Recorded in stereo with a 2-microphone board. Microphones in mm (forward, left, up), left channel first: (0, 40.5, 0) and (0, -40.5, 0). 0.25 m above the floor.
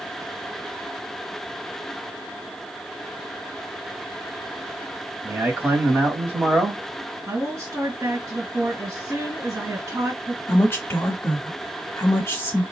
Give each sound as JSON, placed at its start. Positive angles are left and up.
{"t": 5.2, "sound": "a man speaking", "side_deg": -25, "distance_m": 1.3}
{"t": 7.3, "sound": "a woman speaking", "side_deg": -45, "distance_m": 1.8}
{"t": 10.5, "sound": "a woman speaking", "side_deg": 30, "distance_m": 1.1}